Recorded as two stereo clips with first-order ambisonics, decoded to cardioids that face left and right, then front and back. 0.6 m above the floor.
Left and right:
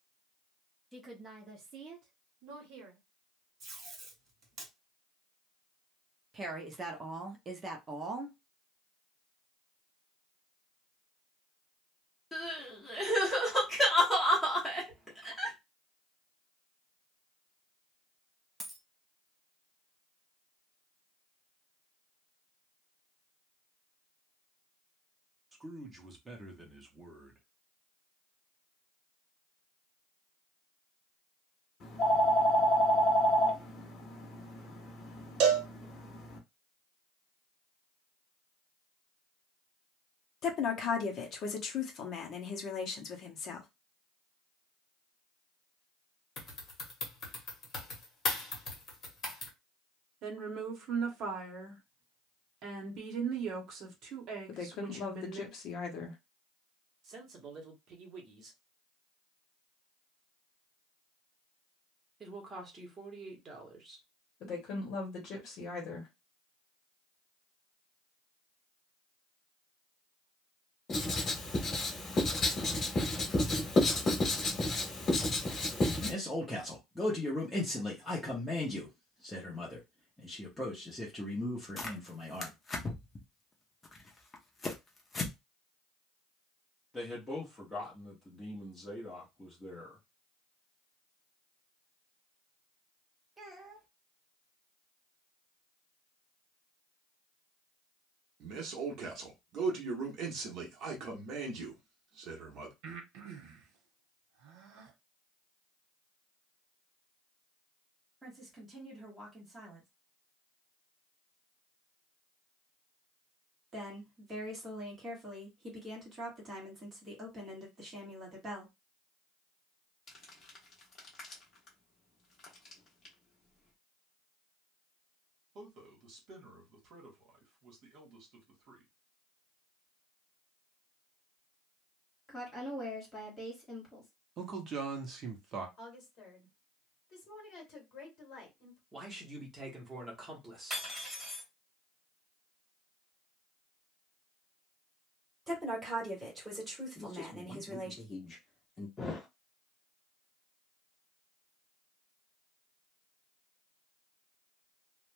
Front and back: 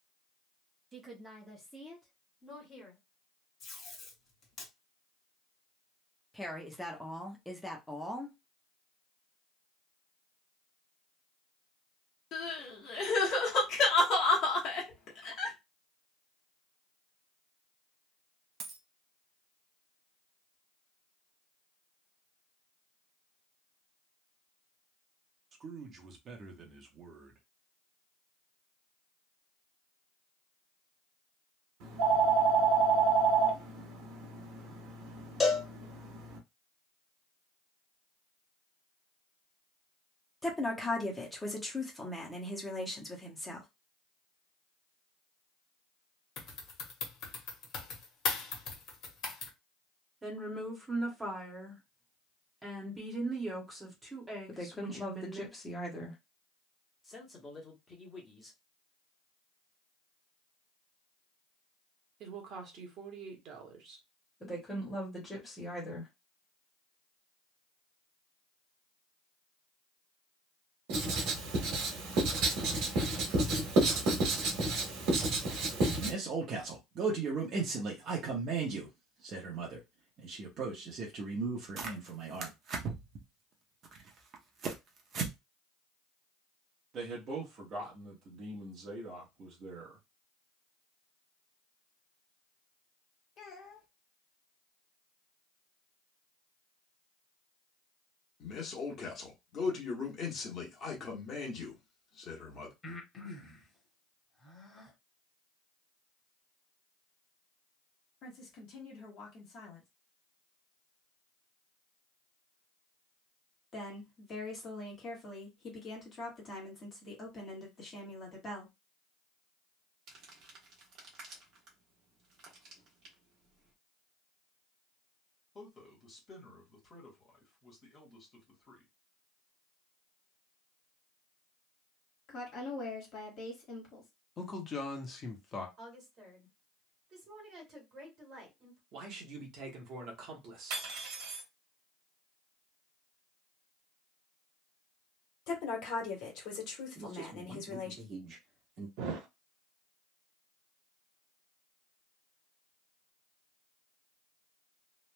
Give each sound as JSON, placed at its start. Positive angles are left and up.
{"t": 0.9, "sound": "a woman speaking", "azimuth_deg": 170, "distance_m": 0.6}
{"t": 3.6, "sound": "tape being pulled", "azimuth_deg": -50, "distance_m": 1.8}
{"t": 6.3, "sound": "a woman speaking", "azimuth_deg": -90, "distance_m": 0.6}
{"t": 12.3, "sound": "crying", "azimuth_deg": -5, "distance_m": 1.1}
{"t": 18.6, "sound": "a dropped coin", "azimuth_deg": -165, "distance_m": 0.5}
{"t": 25.5, "sound": "a man speaking", "azimuth_deg": -155, "distance_m": 0.6}
{"t": 31.8, "sound": "a phone ringing", "azimuth_deg": 150, "distance_m": 0.8}
{"t": 35.4, "sound": "a cowbell", "azimuth_deg": -75, "distance_m": 0.8}
{"t": 40.4, "sound": "a woman speaking", "azimuth_deg": 80, "distance_m": 0.7}
{"t": 46.4, "sound": "typing on a keyboard", "azimuth_deg": 35, "distance_m": 1.0}
{"t": 50.2, "sound": "a woman speaking", "azimuth_deg": -105, "distance_m": 0.9}
{"t": 54.5, "sound": "a woman speaking", "azimuth_deg": 85, "distance_m": 0.7}
{"t": 57.0, "sound": "a man speaking", "azimuth_deg": -70, "distance_m": 1.0}
{"t": 62.2, "sound": "a woman speaking", "azimuth_deg": -155, "distance_m": 0.9}
{"t": 64.4, "sound": "a woman speaking", "azimuth_deg": 80, "distance_m": 1.0}
{"t": 70.9, "sound": "writing", "azimuth_deg": 155, "distance_m": 1.0}
{"t": 76.0, "sound": "a man speaking", "azimuth_deg": 170, "distance_m": 0.7}
{"t": 81.8, "sound": "tearing paper", "azimuth_deg": 155, "distance_m": 0.5}
{"t": 86.9, "sound": "a man speaking", "azimuth_deg": 165, "distance_m": 0.9}
{"t": 93.4, "sound": "a child speaking", "azimuth_deg": -15, "distance_m": 0.7}
{"t": 98.4, "sound": "a man speaking", "azimuth_deg": -55, "distance_m": 1.0}
{"t": 102.8, "sound": "breathing", "azimuth_deg": -85, "distance_m": 0.8}
{"t": 108.2, "sound": "a woman speaking", "azimuth_deg": -10, "distance_m": 1.2}
{"t": 113.7, "sound": "a woman speaking", "azimuth_deg": -50, "distance_m": 1.3}
{"t": 120.1, "sound": "crumpling", "azimuth_deg": 145, "distance_m": 1.1}
{"t": 125.5, "sound": "a man speaking", "azimuth_deg": -75, "distance_m": 1.3}
{"t": 132.3, "sound": "a woman speaking", "azimuth_deg": 15, "distance_m": 1.5}
{"t": 134.4, "sound": "a man speaking", "azimuth_deg": -60, "distance_m": 0.7}
{"t": 135.8, "sound": "a woman speaking", "azimuth_deg": 125, "distance_m": 1.4}
{"t": 138.9, "sound": "a man speaking", "azimuth_deg": -165, "distance_m": 1.0}
{"t": 140.7, "sound": "cutlery clinking", "azimuth_deg": -175, "distance_m": 1.4}
{"t": 145.5, "sound": "a woman speaking", "azimuth_deg": -10, "distance_m": 1.4}
{"t": 146.9, "sound": "a man speaking", "azimuth_deg": 150, "distance_m": 1.2}
{"t": 149.0, "sound": "a thud", "azimuth_deg": 160, "distance_m": 0.5}